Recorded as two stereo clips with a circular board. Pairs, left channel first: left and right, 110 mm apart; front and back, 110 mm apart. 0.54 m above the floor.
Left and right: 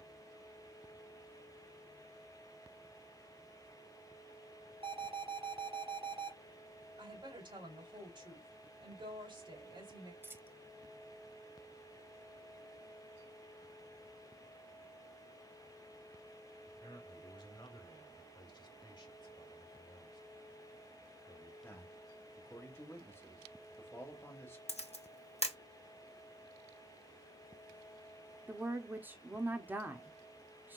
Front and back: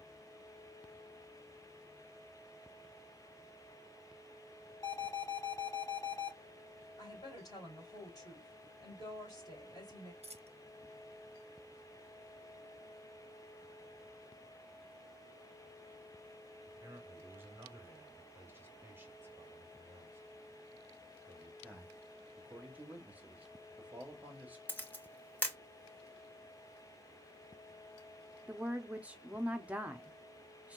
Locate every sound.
4.8 s an alarm: 60° right, 3 m
7.0 s a woman speaking: 50° right, 2.5 m
10.2 s a dropped coin: 160° right, 0.5 m
16.7 s a man speaking: 120° left, 1.2 m
21.6 s a man speaking: 125° left, 1.3 m
24.7 s a camera shutter: 75° left, 0.7 m
28.5 s a woman speaking: 125° right, 0.6 m